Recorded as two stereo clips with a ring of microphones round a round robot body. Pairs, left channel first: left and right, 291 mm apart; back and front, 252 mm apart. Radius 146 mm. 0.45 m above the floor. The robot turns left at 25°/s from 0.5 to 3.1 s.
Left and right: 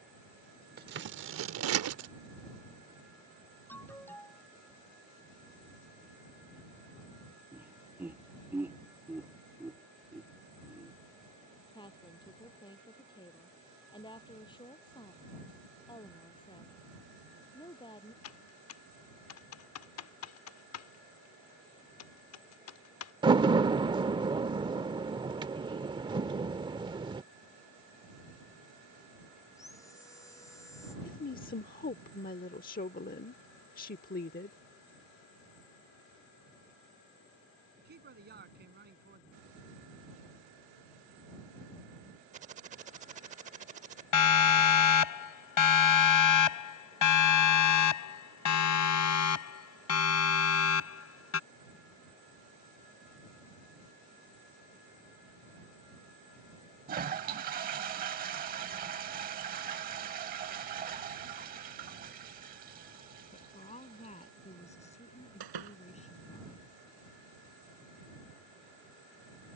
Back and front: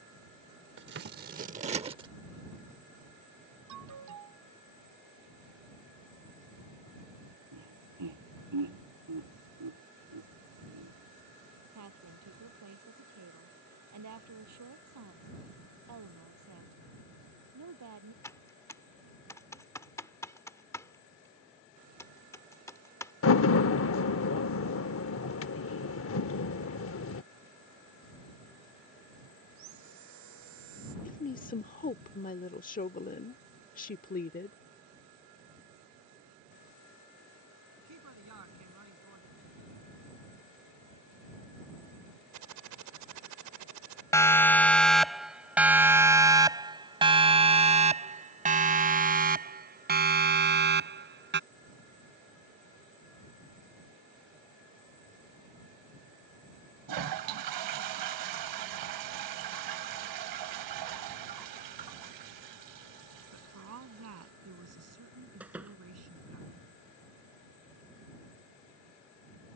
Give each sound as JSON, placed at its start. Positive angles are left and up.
{"t": 0.8, "sound": "scissors", "azimuth_deg": -40}
{"t": 3.7, "sound": "an alarm", "azimuth_deg": 5}
{"t": 7.5, "sound": "laughter", "azimuth_deg": -5}
{"t": 11.8, "sound": "a woman speaking", "azimuth_deg": 15}
{"t": 18.2, "sound": "typing on a keyboard", "azimuth_deg": 105}
{"t": 23.2, "sound": "a door slam", "azimuth_deg": -160}
{"t": 29.5, "sound": "sawing", "azimuth_deg": 10}
{"t": 31.1, "sound": "a woman speaking", "azimuth_deg": 140}
{"t": 37.8, "sound": "a man speaking", "azimuth_deg": -35}
{"t": 42.3, "sound": "typing on a keyboard", "azimuth_deg": -25}
{"t": 44.1, "sound": "a siren", "azimuth_deg": 105}
{"t": 56.9, "sound": "a toilet flushing", "azimuth_deg": -25}
{"t": 63.3, "sound": "a woman speaking", "azimuth_deg": 20}
{"t": 65.4, "sound": "a door slam", "azimuth_deg": -85}